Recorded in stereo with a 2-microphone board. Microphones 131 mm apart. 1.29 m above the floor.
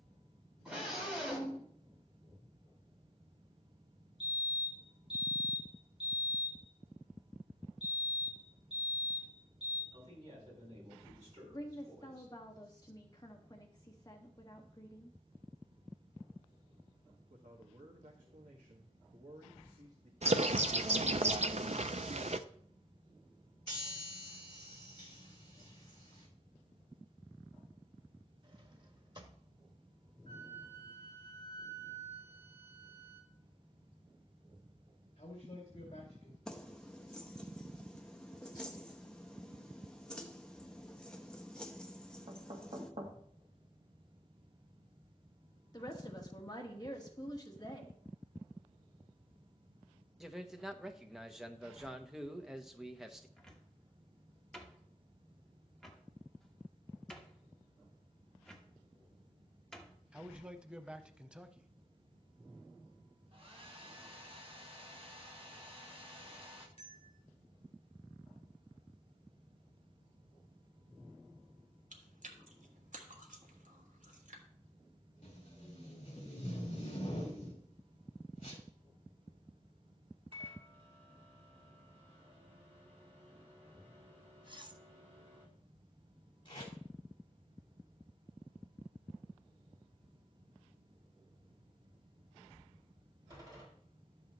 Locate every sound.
0.7 s a scream: 5° right (ahead or behind), 5 m
4.2 s a fire alarm: 55° right (ahead or behind), 4 m
9.9 s a man speaking: 35° right (ahead or behind), 6.5 m
11.5 s a woman speaking: 30° left (ahead or behind), 0.9 m
17.3 s a man speaking: 85° right, 1.6 m
20.2 s a bird: 60° right (ahead or behind), 0.5 m
23.7 s a chime: 35° left (ahead or behind), 4.5 m
28.4 s a drawer: 40° right (ahead or behind), 1.3 m
30.3 s a flute: 40° left (ahead or behind), 4 m
35.2 s a man speaking: 50° left (ahead or behind), 2.5 m
36.5 s keys jangling: 5° left (ahead or behind), 0.9 m
42.3 s knocking: 55° right (ahead or behind), 1.6 m
45.7 s a woman speaking: 30° left (ahead or behind), 1.5 m
50.2 s a man speaking: 5° right (ahead or behind), 1.0 m
53.4 s a cupboard door: 5° left (ahead or behind), 1.2 m
60.1 s a man speaking: 5° right (ahead or behind), 0.7 m
63.3 s a hair dryer: 45° right (ahead or behind), 1.3 m
66.8 s a bell: 50° left (ahead or behind), 3 m
71.9 s chewing: 75° right (ahead or behind), 1.4 m
75.2 s tape being pulled: 55° left (ahead or behind), 4 m
80.3 s a microwave: 45° right (ahead or behind), 3 m
84.5 s cutlery clinking: 35° right (ahead or behind), 0.6 m
86.5 s tape being pulled: 40° left (ahead or behind), 3.5 m
93.3 s a door slam: 30° right (ahead or behind), 5.5 m